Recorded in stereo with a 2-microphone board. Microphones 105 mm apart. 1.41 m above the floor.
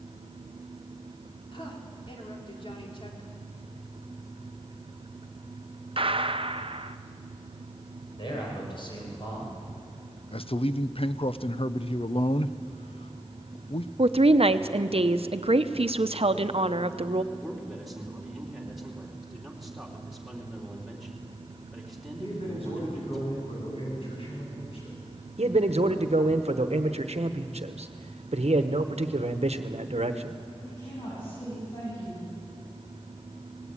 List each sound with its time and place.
1.5 s a woman speaking: 55° left (ahead or behind), 4 m
6.0 s a gunshot: 55° right (ahead or behind), 0.6 m
8.2 s a man speaking: 50° left (ahead or behind), 6.5 m
10.3 s a man speaking: 65° left (ahead or behind), 0.6 m
14.0 s a woman speaking: 65° right (ahead or behind), 0.8 m
17.3 s a man speaking: centre (ahead or behind), 3.5 m
22.2 s a man speaking: 65° left (ahead or behind), 10 m
25.4 s a man speaking: 85° right, 1.0 m
30.6 s a woman speaking: 40° left (ahead or behind), 9 m